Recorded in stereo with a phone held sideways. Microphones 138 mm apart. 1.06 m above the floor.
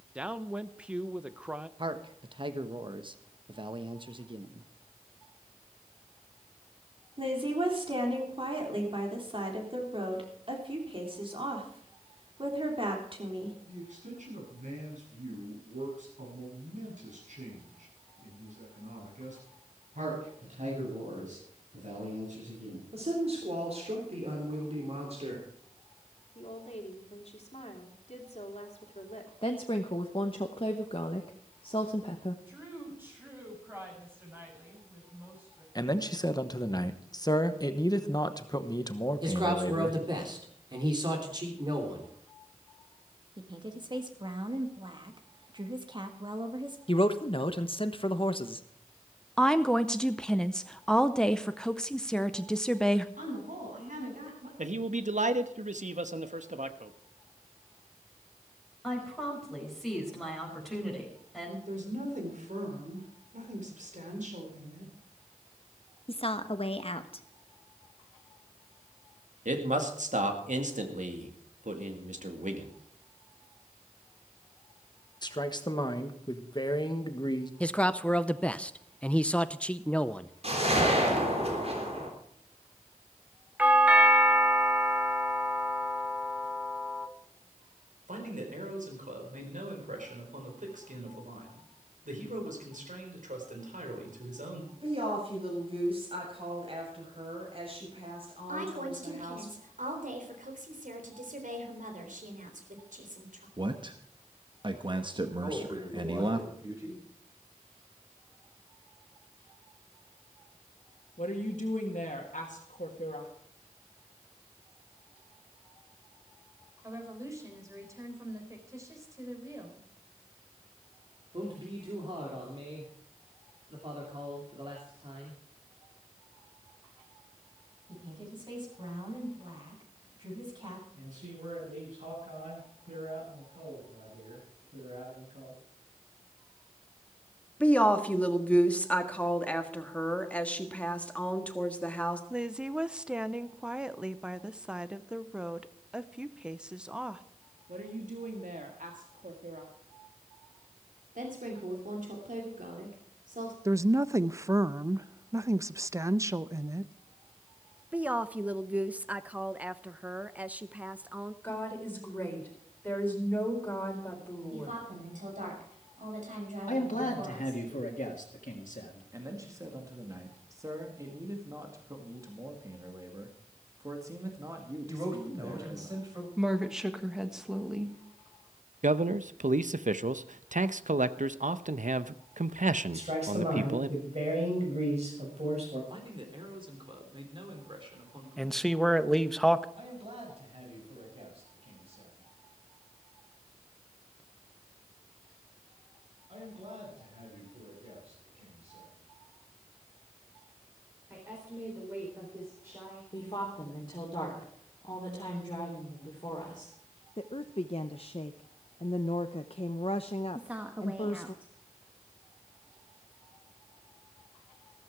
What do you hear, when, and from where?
0.1 s a man speaking: 10° right (ahead or behind), 0.7 m
1.8 s a man speaking: 40° right (ahead or behind), 1.1 m
7.2 s a woman speaking: 45° right (ahead or behind), 3.5 m
13.7 s a man speaking: 70° right (ahead or behind), 8.5 m
19.9 s a man speaking: 70° right (ahead or behind), 8.5 m
22.9 s a man speaking: 55° right (ahead or behind), 3.5 m
26.4 s a woman speaking: 55° left (ahead or behind), 3 m
29.4 s a woman speaking: 45° left (ahead or behind), 1.0 m
32.5 s a woman speaking: 15° right (ahead or behind), 6.5 m
35.8 s a man speaking: 30° left (ahead or behind), 1.0 m
39.2 s a man speaking: 35° right (ahead or behind), 3 m
43.4 s a woman speaking: 35° right (ahead or behind), 1.8 m
46.9 s a man speaking: 45° left (ahead or behind), 1.0 m
49.4 s a woman speaking: 5° left (ahead or behind), 0.6 m
53.2 s a woman speaking: 85° right, 8.5 m
54.6 s a man speaking: 70° right (ahead or behind), 1.1 m
58.8 s a woman speaking: centre (ahead or behind), 4.5 m
61.7 s a woman speaking: 70° right (ahead or behind), 4 m
66.1 s a woman speaking: 45° left (ahead or behind), 1.1 m
69.5 s a man speaking: 70° right (ahead or behind), 2 m
75.2 s a man speaking: 35° left (ahead or behind), 1.4 m
77.6 s a man speaking: 10° left (ahead or behind), 0.6 m
80.4 s a whoosh: 55° right (ahead or behind), 3.5 m
83.6 s a doorbell: 10° right (ahead or behind), 1.2 m
88.1 s a man speaking: 80° right, 4 m
94.8 s a woman speaking: 45° right (ahead or behind), 7.5 m
98.5 s a woman speaking: 85° right, 3.5 m
103.6 s a man speaking: 40° right (ahead or behind), 1.0 m
105.4 s a man speaking: 25° right (ahead or behind), 5 m
111.2 s a woman speaking: 70° left (ahead or behind), 1.8 m
116.8 s a woman speaking: 25° right (ahead or behind), 4.5 m
121.3 s a man speaking: 40° right (ahead or behind), 3 m
127.9 s a woman speaking: 40° right (ahead or behind), 6.5 m
130.9 s a man speaking: 75° right (ahead or behind), 9.5 m
137.6 s a woman speaking: 10° left (ahead or behind), 1.5 m
142.3 s a woman speaking: 10° right (ahead or behind), 0.6 m
147.7 s a woman speaking: 85° right, 1.6 m
151.2 s a woman speaking: 90° right, 2.5 m
153.7 s a woman speaking: 25° right (ahead or behind), 0.5 m
157.9 s a woman speaking: 10° right (ahead or behind), 0.6 m
161.4 s a woman speaking: 15° left (ahead or behind), 4 m
164.5 s a woman speaking: 70° right (ahead or behind), 7.5 m
166.7 s a man speaking: 75° left (ahead or behind), 1.8 m
169.1 s a man speaking: 25° right (ahead or behind), 2.0 m
174.9 s a man speaking: 30° right (ahead or behind), 5.5 m
176.4 s a woman speaking: 5° right (ahead or behind), 1.5 m
178.8 s a man speaking: 75° right (ahead or behind), 0.6 m
182.9 s a man speaking: 55° right (ahead or behind), 7 m
185.9 s a man speaking: 40° right (ahead or behind), 3.5 m
188.4 s a man speaking: 5° left (ahead or behind), 0.7 m
189.8 s a man speaking: 50° right (ahead or behind), 6.5 m
196.3 s a man speaking: 45° right (ahead or behind), 10 m
201.1 s a woman speaking: 20° right (ahead or behind), 4 m
203.1 s a woman speaking: 35° left (ahead or behind), 3.5 m
207.2 s a woman speaking: 50° left (ahead or behind), 0.6 m
210.3 s a woman speaking: 10° right (ahead or behind), 1.1 m